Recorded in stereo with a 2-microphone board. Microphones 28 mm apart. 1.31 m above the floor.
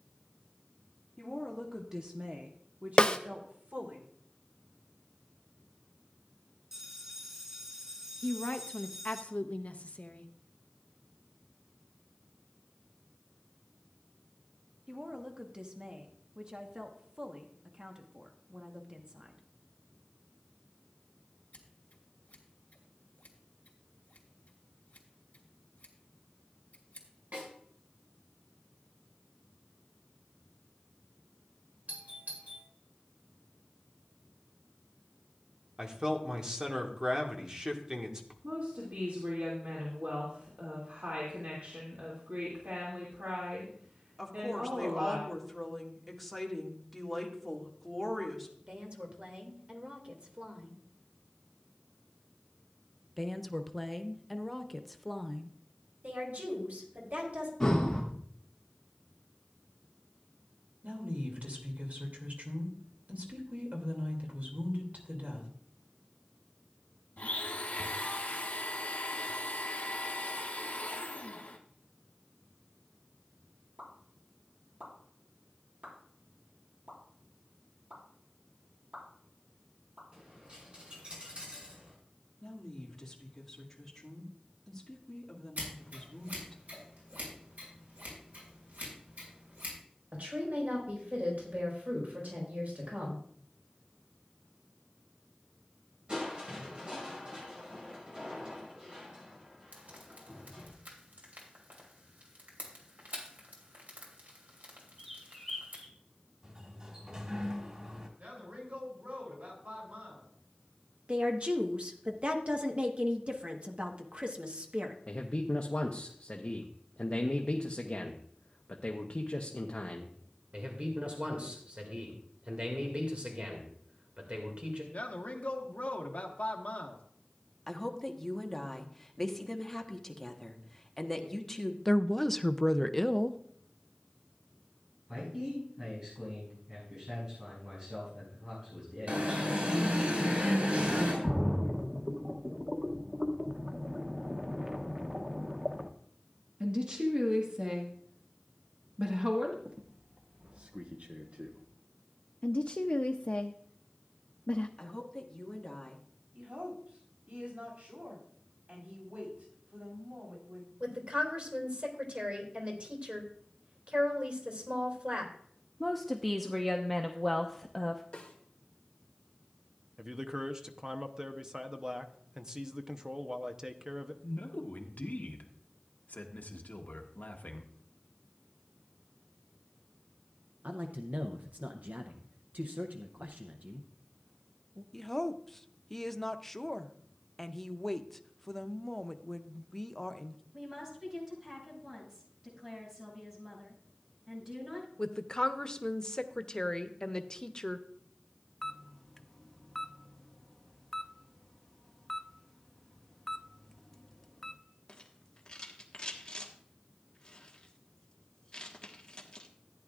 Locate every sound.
1.2 s a woman speaking: 20° left (ahead or behind), 1.3 m; by 4.0 s 80° right, 2 m
3.0 s a snare drum: 40° left (ahead or behind), 0.6 m
6.7 s a bell: 15° right (ahead or behind), 1.5 m
8.2 s a woman speaking: 60° left (ahead or behind), 0.9 m
14.9 s a woman speaking: 30° right (ahead or behind), 1.3 m
21.5 s scissors: 65° left (ahead or behind), 3 m
27.3 s a snare drum: 65° right (ahead or behind), 6.5 m
31.9 s a doorbell: 70° right (ahead or behind), 2.5 m
35.8 s a man speaking: 25° right (ahead or behind), 1.6 m
38.4 s a woman speaking: 80° right, 2.5 m
44.2 s a woman speaking: centre (ahead or behind), 2.0 m
48.7 s a woman speaking: 40° right (ahead or behind), 2.5 m
53.2 s a woman speaking: centre (ahead or behind), 0.8 m
56.0 s a woman speaking: 80° right, 4 m
57.6 s breathing: 15° left (ahead or behind), 3 m
60.8 s a woman speaking: 65° right (ahead or behind), 2.5 m
67.2 s a blender: 70° left (ahead or behind), 1.5 m
73.8 s a pop: 60° right (ahead or behind), 4 m
80.1 s a dropped coin: 40° right (ahead or behind), 4.5 m
82.4 s a woman speaking: 15° left (ahead or behind), 2.5 m
85.6 s scissors: 85° right, 6.5 m
90.1 s a woman speaking: 85° right, 4.5 m
96.1 s crushing: 35° right (ahead or behind), 5.5 m
99.7 s frying: 75° right (ahead or behind), 2.5 m
105.0 s a bird: 10° right (ahead or behind), 2.5 m
106.4 s a sliding door: 30° right (ahead or behind), 1.7 m
108.2 s a man speaking: 70° right (ahead or behind), 6 m
111.1 s a woman speaking: 45° right (ahead or behind), 1.3 m
115.1 s a man speaking: 50° left (ahead or behind), 0.8 m
120.5 s a man speaking: 45° right (ahead or behind), 2 m
124.9 s a man speaking: 65° left (ahead or behind), 1.5 m
127.7 s a woman speaking: 15° left (ahead or behind), 1.2 m
131.8 s a woman speaking: 10° left (ahead or behind), 0.5 m
135.1 s a man speaking: 30° right (ahead or behind), 5.5 m
139.1 s an alarm: 60° right (ahead or behind), 5.5 m
141.2 s a splash: 25° right (ahead or behind), 0.8 m
146.6 s a woman speaking: 30° right (ahead or behind), 1.6 m
149.7 s a squeak: 50° right (ahead or behind), 1.0 m
152.4 s a woman speaking: 55° left (ahead or behind), 0.6 m
154.8 s a woman speaking: 30° left (ahead or behind), 1.7 m
156.3 s a woman speaking: 75° right (ahead or behind), 7 m
160.8 s a woman speaking: 55° right (ahead or behind), 2.5 m
165.8 s a woman speaking: centre (ahead or behind), 0.6 m
168.1 s a snare drum: 45° left (ahead or behind), 2.5 m
170.0 s a man speaking: 20° right (ahead or behind), 0.9 m
174.2 s a man speaking: 80° left, 1.1 m
180.6 s a man speaking: 80° right, 0.7 m
184.9 s a woman speaking: 10° left (ahead or behind), 0.6 m
190.5 s a woman speaking: 15° right (ahead or behind), 7 m
195.0 s a woman speaking: 25° left (ahead or behind), 0.8 m
198.6 s a camera shutter: 15° left (ahead or behind), 0.6 m
204.9 s a rattle: 35° left (ahead or behind), 1.3 m